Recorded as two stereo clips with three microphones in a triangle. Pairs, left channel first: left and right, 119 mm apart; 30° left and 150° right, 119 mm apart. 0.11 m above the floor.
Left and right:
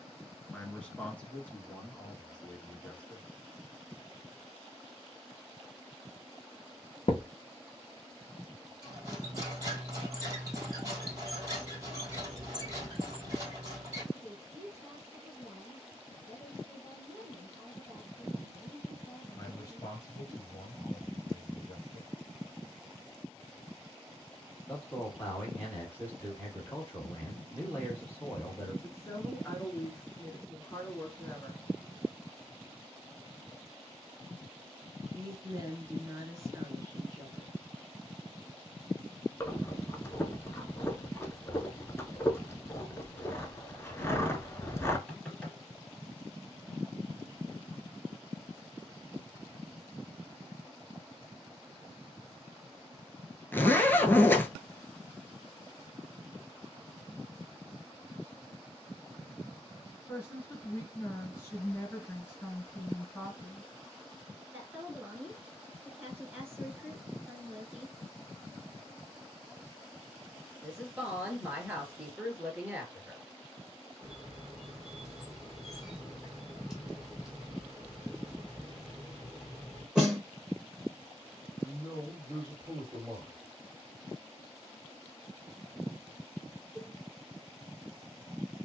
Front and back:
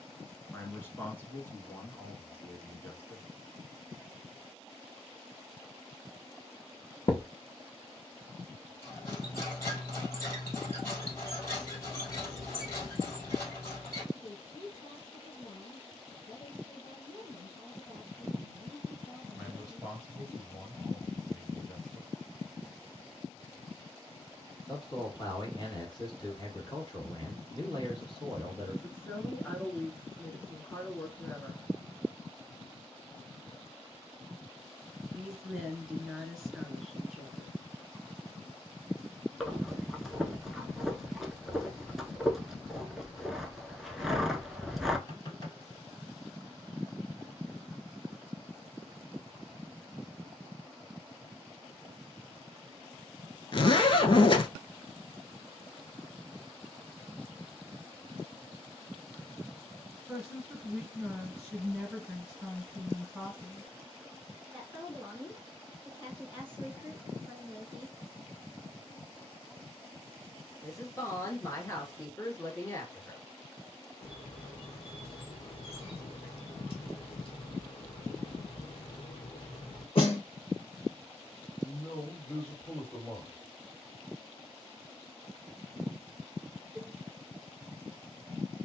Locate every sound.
0.5 s a man speaking: 40° left, 1.1 m
7.1 s a thud: 65° left, 0.9 m
8.8 s cutlery clinking: 35° right, 1.6 m
14.1 s a woman speaking: 50° left, 1.8 m
19.4 s a man speaking: 130° left, 1.4 m
24.7 s a man speaking: 35° left, 1.7 m
28.8 s a woman speaking: 70° left, 1.3 m
35.1 s a woman speaking: 65° right, 1.2 m
39.4 s breathing: 125° left, 0.6 m
45.1 s knocking: 20° left, 1.7 m
53.5 s a zipper: 25° left, 0.5 m
60.1 s a woman speaking: 140° left, 1.9 m
64.5 s a woman speaking: 115° right, 1.4 m
70.6 s a woman speaking: 20° right, 1.9 m
74.0 s a squeak: 5° right, 1.0 m
80.0 s a snare drum: 5° right, 1.1 m
81.6 s a man speaking: 30° right, 1.8 m
86.8 s a cowbell: 40° left, 1.1 m